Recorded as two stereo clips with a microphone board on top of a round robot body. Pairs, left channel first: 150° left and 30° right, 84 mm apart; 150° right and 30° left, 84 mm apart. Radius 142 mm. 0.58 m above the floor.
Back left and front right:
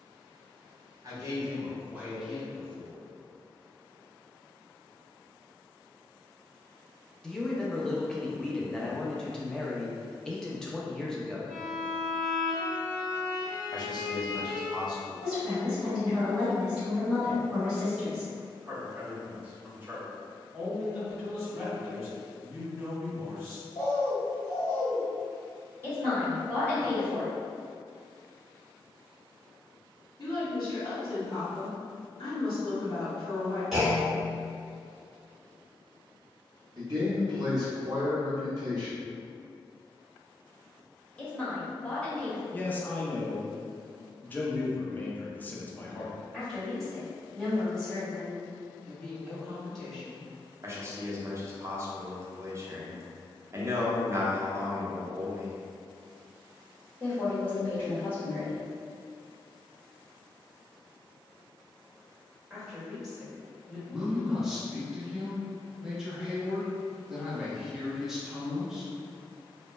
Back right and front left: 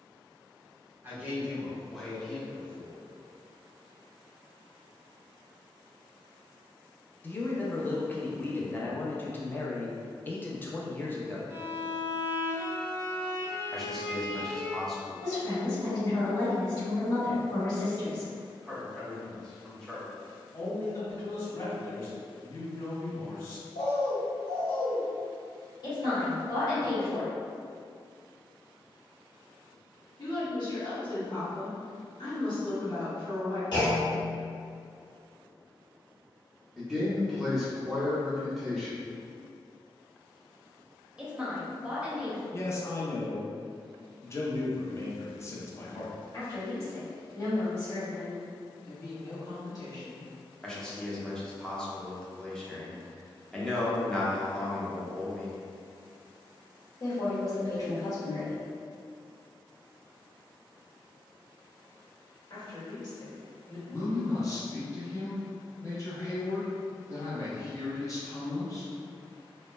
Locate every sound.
1.0 s a man speaking: 25° right, 1.2 m; by 3.0 s 160° right, 1.0 m
7.2 s a man speaking: 140° right, 0.6 m
11.5 s a violin: 170° left, 1.2 m
13.7 s a man speaking: 125° left, 0.9 m
15.2 s a woman speaking: 105° right, 1.7 m
18.6 s a man speaking: 70° right, 1.1 m
20.5 s a man speaking: 110° right, 1.7 m
23.8 s a bird: 155° right, 0.7 m
25.8 s a woman speaking: 150° right, 1.6 m
30.2 s a woman speaking: 170° right, 1.6 m
33.7 s a clunk: 120° right, 1.1 m
36.8 s a man speaking: 60° right, 0.8 m
41.2 s a woman speaking: 90° left, 0.9 m
42.5 s a man speaking: 160° right, 0.6 m
46.3 s a woman speaking: 125° right, 1.6 m
48.9 s a woman speaking: 125° right, 1.3 m
50.6 s a man speaking: 70° right, 0.8 m
57.0 s a woman speaking: 155° right, 1.5 m
62.5 s a woman speaking: 115° right, 1.4 m
63.9 s a man speaking: 115° right, 0.8 m